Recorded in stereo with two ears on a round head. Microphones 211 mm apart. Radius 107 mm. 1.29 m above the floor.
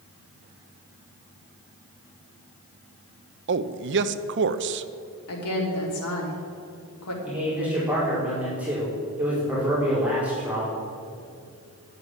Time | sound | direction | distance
3.5 | a man speaking | 50° right (ahead or behind) | 0.6 m
5.3 | a woman speaking | 75° left (ahead or behind) | 3.5 m
7.2 | a man speaking | 5° right (ahead or behind) | 4.5 m